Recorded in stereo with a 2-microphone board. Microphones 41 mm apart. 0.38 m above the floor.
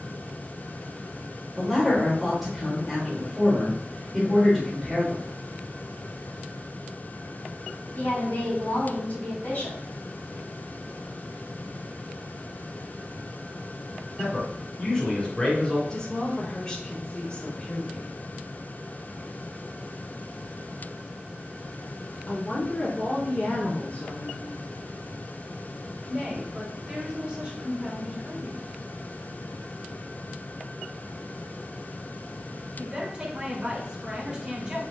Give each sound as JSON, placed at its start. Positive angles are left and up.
{"t": 1.6, "sound": "a man speaking", "side_deg": 0, "distance_m": 1.4}
{"t": 8.0, "sound": "a woman speaking", "side_deg": 50, "distance_m": 2.0}
{"t": 14.2, "sound": "a man speaking", "side_deg": 20, "distance_m": 1.7}
{"t": 15.9, "sound": "a woman speaking", "side_deg": 25, "distance_m": 1.1}
{"t": 22.3, "sound": "a woman speaking", "side_deg": 45, "distance_m": 1.6}
{"t": 26.1, "sound": "a woman speaking", "side_deg": -30, "distance_m": 1.7}
{"t": 32.8, "sound": "a woman speaking", "side_deg": -25, "distance_m": 1.0}